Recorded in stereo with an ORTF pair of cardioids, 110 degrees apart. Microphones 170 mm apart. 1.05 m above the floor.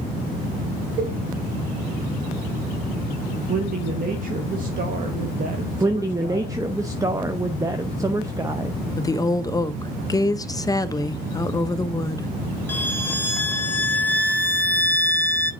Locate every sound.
1.0 s a cowbell: 60° right, 1.8 m
3.5 s a man speaking: 55° right, 1.2 m
5.8 s a man speaking: 20° right, 0.7 m
9.0 s a woman speaking: 20° left, 0.7 m
12.7 s a violin: 10° left, 1.4 m